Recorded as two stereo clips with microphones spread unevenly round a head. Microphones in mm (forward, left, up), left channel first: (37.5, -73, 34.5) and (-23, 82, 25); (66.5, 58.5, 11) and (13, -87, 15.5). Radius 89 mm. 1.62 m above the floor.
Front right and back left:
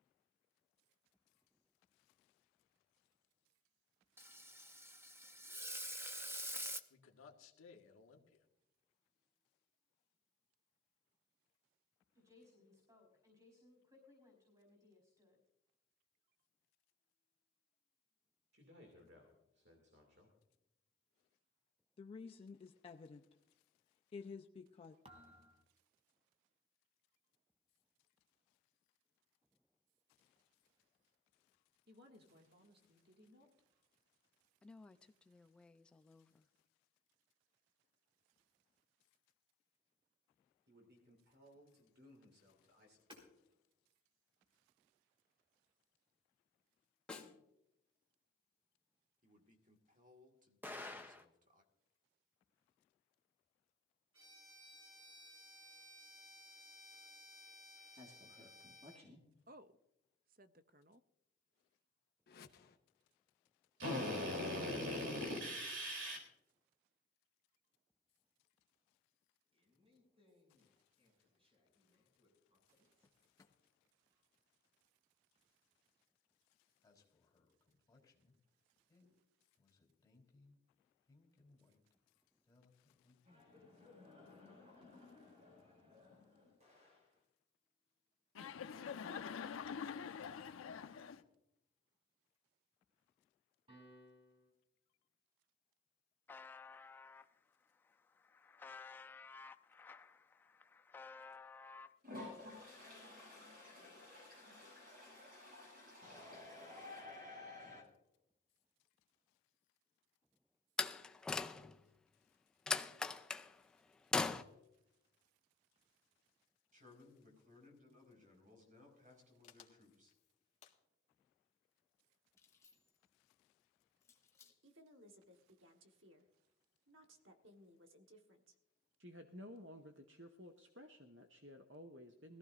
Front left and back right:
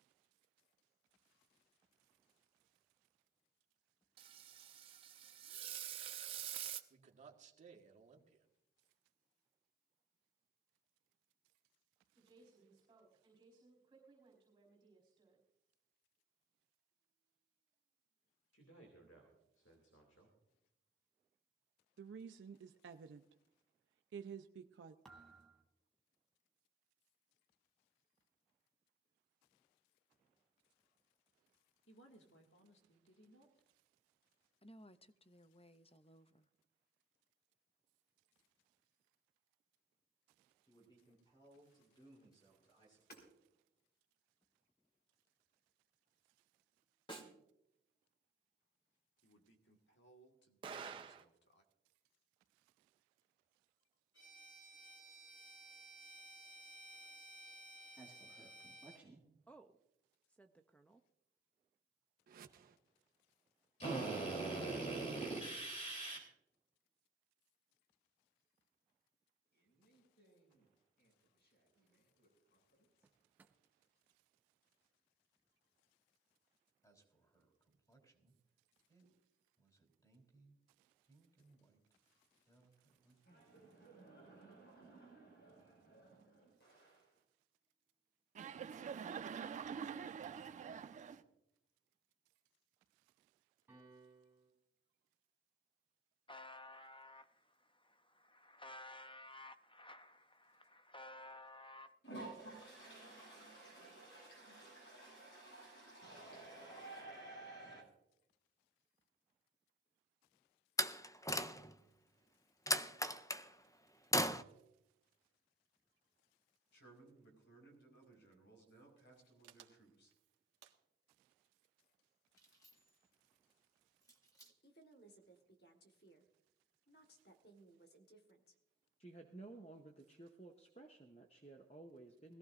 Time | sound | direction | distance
4.2 | frying | 170° right | 0.6 m
6.9 | a man speaking | 65° right | 1.9 m
12.2 | a woman speaking | 175° left | 4.5 m
18.5 | a man speaking | 85° left | 2.5 m
22.0 | a woman speaking | 125° right | 0.6 m
25.1 | a thud | 160° left | 1.2 m
31.9 | a woman speaking | 80° left | 2 m
34.6 | a woman speaking | 15° left | 0.6 m
40.7 | a man speaking | 140° left | 7 m
43.1 | hammering | 50° left | 4 m
47.1 | a snare drum | 15° left | 2.5 m
49.2 | a man speaking | 65° left | 2.0 m
50.6 | an explosion | 170° right | 0.7 m
54.1 | a violin | 105° left | 7.5 m
58.0 | a man speaking | 170° left | 1.8 m
59.5 | a woman speaking | 155° left | 0.5 m
62.3 | a whoosh | 95° right | 1.0 m
63.8 | a drill | 130° left | 3.5 m
69.5 | a man speaking | 55° left | 7.5 m
73.0 | a drawer | 55° right | 0.9 m
76.8 | a man speaking | 5° left | 3 m
83.2 | laughter | 60° left | 6 m
86.6 | an explosion | 60° left | 6.5 m
88.3 | laughter | 65° right | 1.1 m
93.7 | a piano | 170° left | 6 m
96.3 | a buzzer | 10° left | 0.6 m
102.0 | a toilet flushing | 75° left | 9.5 m
106.0 | a shout | 75° left | 8 m
110.8 | a door slam | 10° left | 0.5 m
116.7 | a man speaking | 70° left | 5 m
119.4 | a crack | 120° right | 1.8 m
122.4 | keys jangling | 5° left | 1.8 m
124.6 | a woman speaking | 110° left | 1.6 m
129.0 | a woman speaking | 125° left | 0.8 m